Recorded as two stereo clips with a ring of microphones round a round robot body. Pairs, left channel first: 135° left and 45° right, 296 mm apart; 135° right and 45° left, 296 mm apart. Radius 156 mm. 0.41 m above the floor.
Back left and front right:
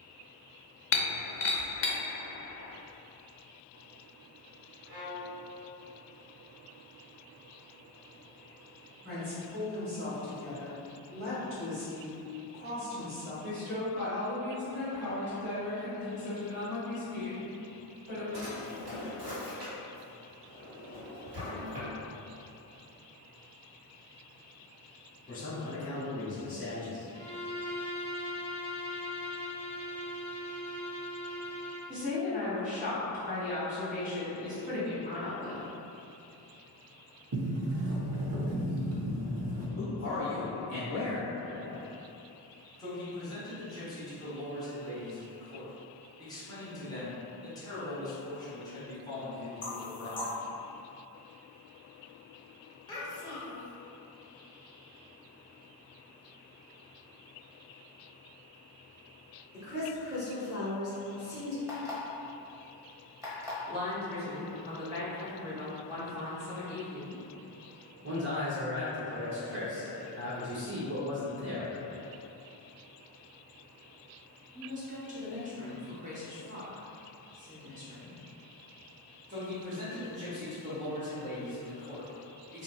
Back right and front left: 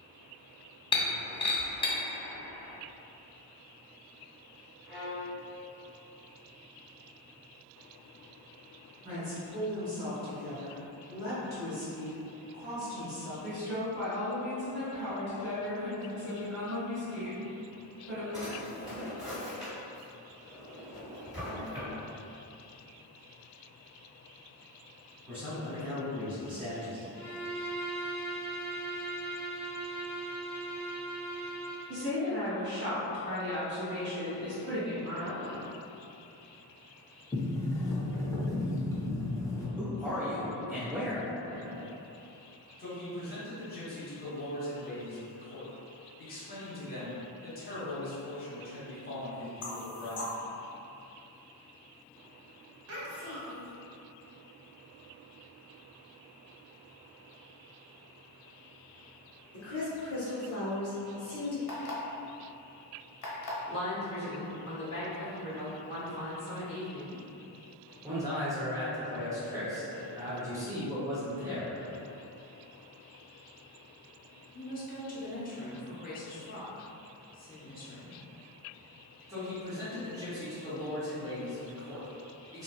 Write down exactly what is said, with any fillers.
Prince pulled himself together, leapt to his feet, crossed himself. They strove by all means of their power to divert him from such an unhappy scheme, but it was for some unaccountable reason, the savages to say that I was shocked by the observation is putting it mildly. Who are you, and where? So he presented the gypsy to the lords and ladies of the court, explaining to them the terrible misfortune which had befallen him before the bride. The crisp crystal flowers seemed to lying written on the bank of the river one fine summer evening. One's eyes are apt to play us tricks. How did you see what wasn't there? You must go to the next room for Grace's frock, said Miss Ring. So he presented the gypsy to the lords and ladies of the court.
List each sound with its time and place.
0.9 s breaking glass: 160° left, 0.8 m
4.8 s a violin: 40° right, 1.8 m
9.0 s a woman speaking: 30° right, 1.7 m
13.4 s a woman speaking: straight ahead, 1.8 m
18.3 s a drawer: 45° right, 1.9 m
25.3 s a man speaking: 100° left, 1.5 m
27.1 s a violin: 55° right, 0.7 m
31.9 s a woman speaking: 5° left, 2.0 m
37.3 s a sliding door: 60° right, 0.6 m
39.8 s a man speaking: 120° left, 1.1 m
42.8 s a man speaking: 160° right, 1.2 m
49.6 s knocking: 170° right, 0.8 m
52.9 s a child speaking: 60° left, 1.0 m
59.5 s a woman speaking: 120° right, 1.7 m
61.7 s an alarm clock: 125° right, 1.0 m
63.7 s a woman speaking: 90° right, 1.5 m
68.0 s a man speaking: 30° right, 1.2 m
74.5 s a woman speaking: 95° right, 1.0 m
79.3 s a man speaking: 20° right, 1.5 m